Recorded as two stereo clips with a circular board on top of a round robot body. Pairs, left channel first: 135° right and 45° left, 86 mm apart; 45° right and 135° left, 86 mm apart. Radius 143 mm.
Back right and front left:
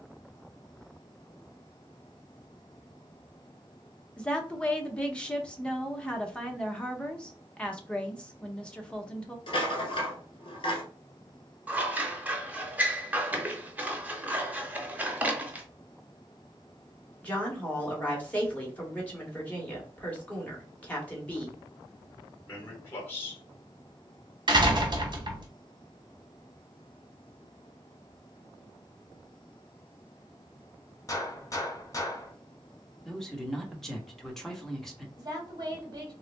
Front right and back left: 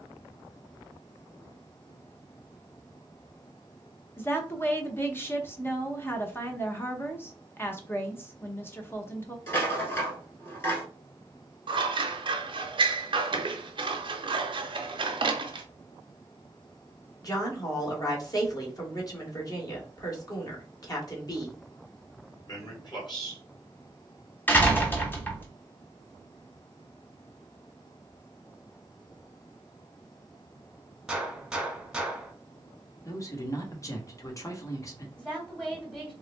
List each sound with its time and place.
4.2 s a woman speaking: 70° right, 0.9 m
9.5 s a rattle: 105° right, 1.6 m
11.7 s scissors: 120° left, 0.8 m
17.2 s a woman speaking: 65° right, 1.8 m
22.5 s a man speaking: 75° right, 1.9 m
24.5 s a door slam: 25° left, 1.3 m
31.1 s a gunshot: 150° right, 1.2 m
33.0 s a man speaking: 50° right, 1.1 m
35.2 s a woman speaking: 45° left, 1.6 m